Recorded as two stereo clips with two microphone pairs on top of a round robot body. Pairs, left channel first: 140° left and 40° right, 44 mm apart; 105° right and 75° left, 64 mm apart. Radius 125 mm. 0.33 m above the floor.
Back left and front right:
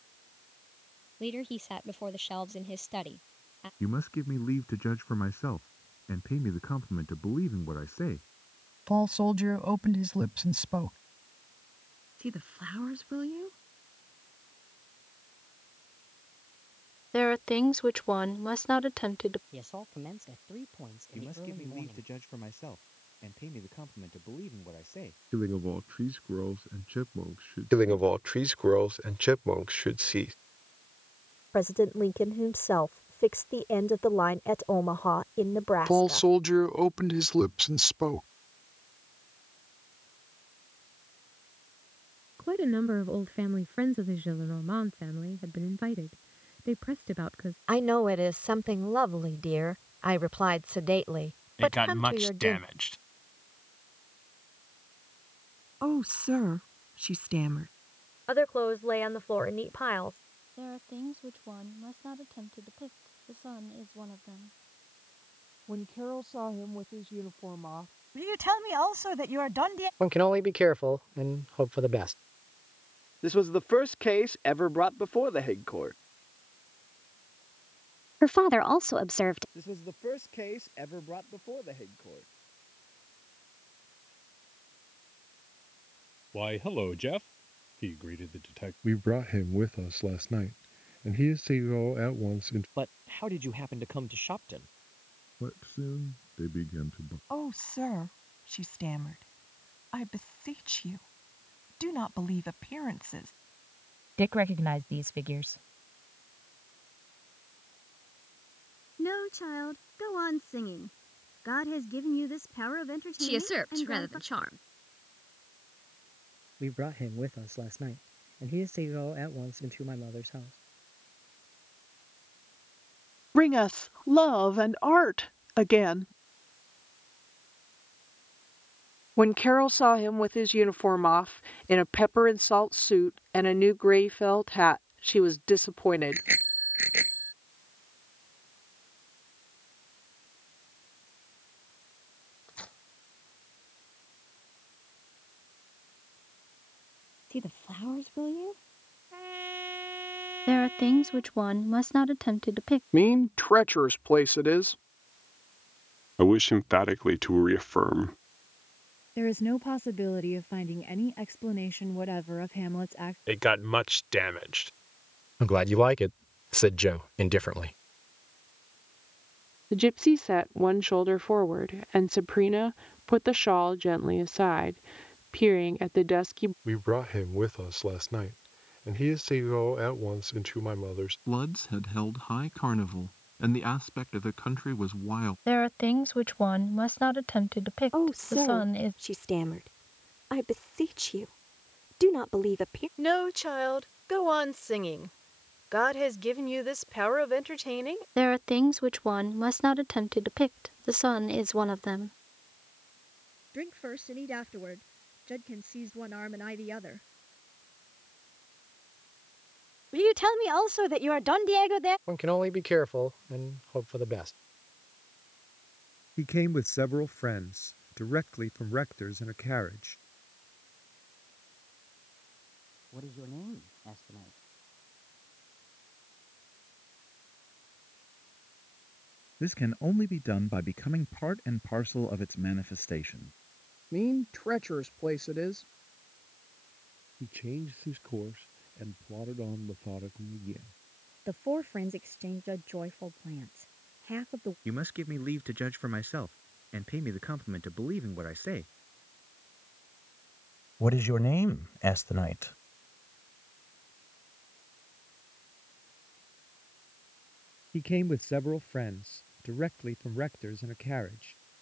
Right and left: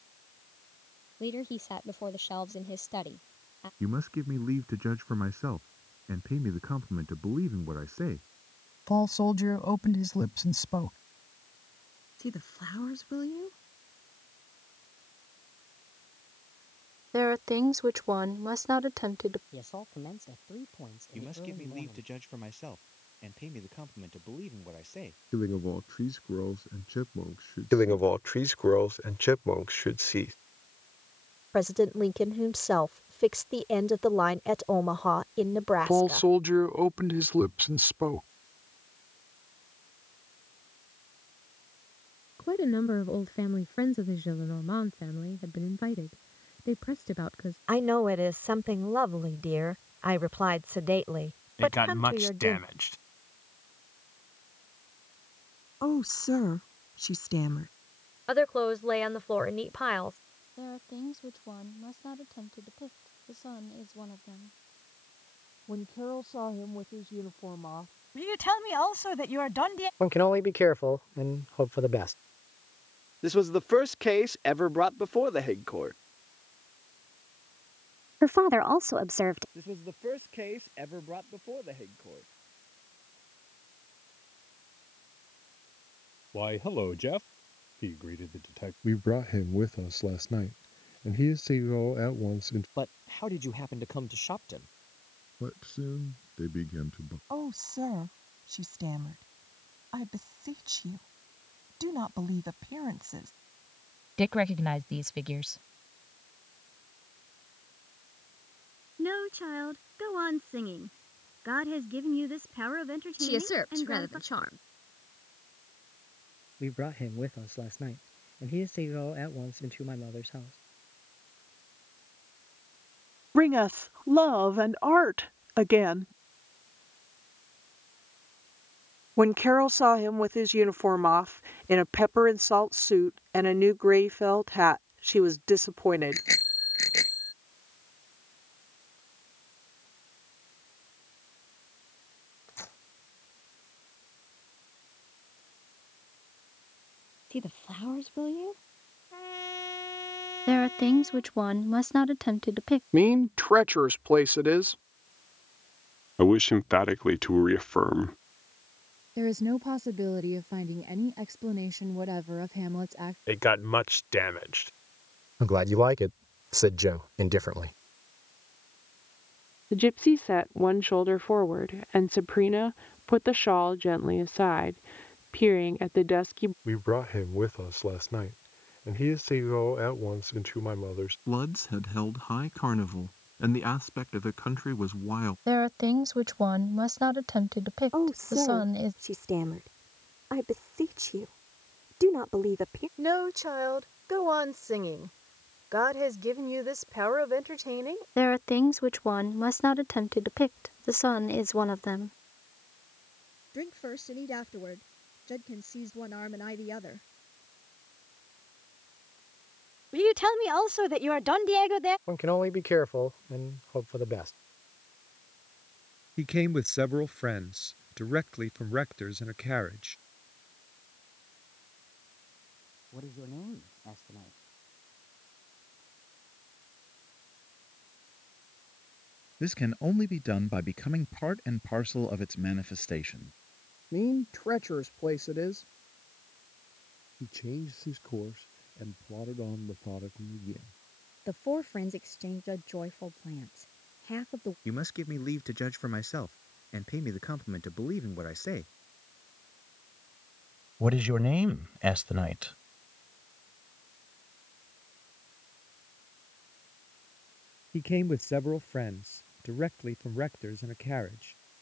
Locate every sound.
1.2 s a woman speaking: 135° right
3.8 s a man speaking: 120° left
8.9 s a man speaking: 105° right
12.2 s a woman speaking: 100° right
17.1 s a woman speaking: 75° left
19.5 s a man speaking: 125° right
21.1 s a man speaking: 160° left
25.3 s a man speaking: 95° right
27.7 s a man speaking: 85° right
31.5 s a woman speaking: 165° left
35.9 s a man speaking: 20° left
42.4 s a woman speaking: 90° right
47.7 s a woman speaking: 10° left
51.6 s a man speaking: 145° right
55.8 s a woman speaking: 100° right
58.3 s a woman speaking: straight behind
60.6 s a woman speaking: 90° right
65.7 s a woman speaking: 125° right
68.2 s a woman speaking: 55° right
70.0 s a man speaking: 90° right
73.2 s a man speaking: straight behind
78.2 s a woman speaking: 70° left
79.5 s a man speaking: 130° left
86.3 s a man speaking: 140° right
88.8 s a man speaking: 100° right
92.8 s a man speaking: 80° right
95.4 s a man speaking: straight behind
97.3 s a woman speaking: 75° left
104.2 s a woman speaking: 10° right
109.0 s a woman speaking: 130° left
113.2 s a woman speaking: 125° right
116.6 s a man speaking: 50° right
123.3 s a woman speaking: 95° left
129.2 s a woman speaking: 105° left
136.1 s a bicycle bell: 80° right
142.5 s tearing paper: 160° right
147.3 s a woman speaking: 175° right
149.1 s a trumpet: 75° right
150.5 s a woman speaking: 160° right
152.9 s a woman speaking: 130° left
156.2 s a man speaking: 110° right
159.2 s a woman speaking: 100° left
163.3 s a man speaking: 110° right
165.4 s a man speaking: 65° left
169.7 s a woman speaking: 90° right
176.7 s a man speaking: 105° right
181.3 s a man speaking: 160° right
185.5 s a woman speaking: 90° left
187.9 s a woman speaking: 45° left
193.0 s a woman speaking: 45° left
198.2 s a woman speaking: 90° right
203.5 s a woman speaking: 105° right
209.9 s a woman speaking: 5° right
212.1 s a man speaking: 125° right
216.2 s a man speaking: 155° left
222.9 s a man speaking: 155° right
229.4 s a man speaking: straight behind
233.9 s a woman speaking: 140° right
237.2 s a man speaking: 90° right
241.3 s a woman speaking: 70° right
244.7 s a man speaking: 80° right
250.8 s a man speaking: 145° left
257.7 s a man speaking: 160° right